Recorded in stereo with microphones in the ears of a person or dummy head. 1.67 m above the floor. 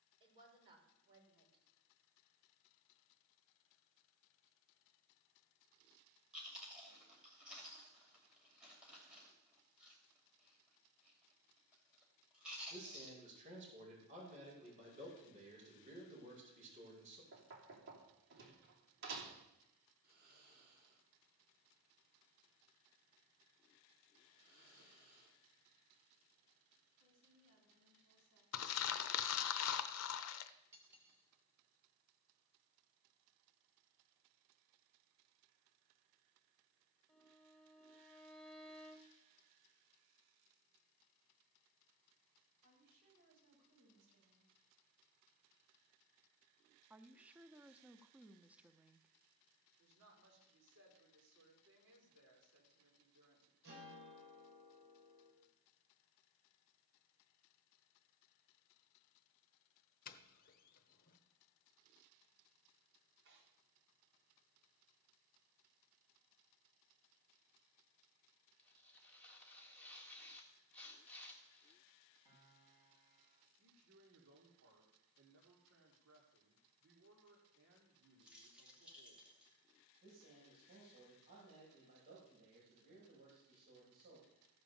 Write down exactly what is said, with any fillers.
It was enough, wasn't it? This sand was transported automatically by belt conveyors to the rear of the works to be stored in soil. Place in the oven until set. Are you sure there is no clue, Mister Link? Are you sure there is no clue, Mister Link? There's not much to be said for this sort of thing, is there, Secretary Durant? Each doing his own part and never transgressing, the order and unity of the whole. This sand was transported automatically by belt conveyors to the rear of the works to be stored in soil.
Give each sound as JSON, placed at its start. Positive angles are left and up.
{"t": 0.2, "sound": "a woman speaking", "side_deg": -35, "distance_m": 5.5}
{"t": 6.3, "sound": "chewing", "side_deg": -5, "distance_m": 2.5}
{"t": 12.7, "sound": "a man speaking", "side_deg": -40, "distance_m": 5.5}
{"t": 17.3, "sound": "knocking", "side_deg": -65, "distance_m": 3.0}
{"t": 20.0, "sound": "snoring", "side_deg": -60, "distance_m": 4.5}
{"t": 27.0, "sound": "a woman speaking", "side_deg": -65, "distance_m": 4.0}
{"t": 28.5, "sound": "crumpling", "side_deg": 80, "distance_m": 0.6}
{"t": 30.7, "sound": "cutlery clinking", "side_deg": -15, "distance_m": 3.0}
{"t": 37.1, "sound": "a violin", "side_deg": 5, "distance_m": 1.0}
{"t": 42.6, "sound": "a woman speaking", "side_deg": -55, "distance_m": 8.5}
{"t": 46.9, "sound": "a woman speaking", "side_deg": -5, "distance_m": 0.6}
{"t": 49.8, "sound": "a woman speaking", "side_deg": -70, "distance_m": 4.0}
{"t": 53.6, "sound": "a guitar", "side_deg": -60, "distance_m": 6.5}
{"t": 60.0, "sound": "a doorbell", "side_deg": 45, "distance_m": 1.0}
{"t": 63.2, "sound": "tearing paper", "side_deg": -65, "distance_m": 4.0}
{"t": 68.6, "sound": "tearing paper", "side_deg": 10, "distance_m": 1.9}
{"t": 72.2, "sound": "a piano", "side_deg": -15, "distance_m": 4.5}
{"t": 73.6, "sound": "a man speaking", "side_deg": -80, "distance_m": 2.0}
{"t": 78.2, "sound": "keys jangling", "side_deg": -5, "distance_m": 2.5}
{"t": 80.0, "sound": "a man speaking", "side_deg": -45, "distance_m": 6.5}